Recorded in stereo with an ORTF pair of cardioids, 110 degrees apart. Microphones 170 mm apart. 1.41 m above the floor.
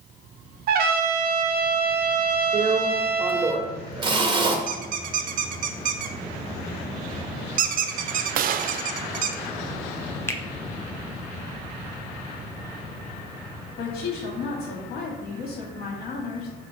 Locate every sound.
0.7 s a trumpet: 60° right, 1.1 m
2.5 s a drill: 30° right, 1.4 m
4.7 s a squeak: 55° right, 0.8 m
8.3 s a gunshot: 55° right, 0.6 m
10.3 s a finger snap: 15° left, 0.9 m
13.8 s a woman speaking: 65° left, 2.5 m